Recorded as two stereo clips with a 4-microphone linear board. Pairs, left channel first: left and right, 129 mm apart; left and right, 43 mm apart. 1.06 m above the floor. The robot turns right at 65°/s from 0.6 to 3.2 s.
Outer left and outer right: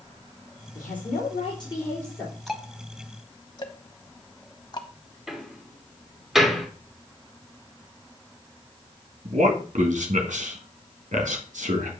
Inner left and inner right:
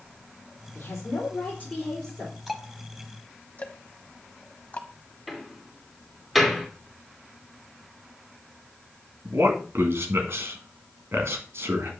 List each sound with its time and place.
0.8 s a woman speaking: 90° left, 3.5 m; by 2.4 s 165° right, 3.5 m
2.5 s ticking: centre (ahead or behind), 1.0 m; by 4.9 s 35° left (ahead or behind), 1.0 m
5.3 s a door slam: centre (ahead or behind), 1.7 m
9.2 s a man speaking: 70° right (ahead or behind), 1.8 m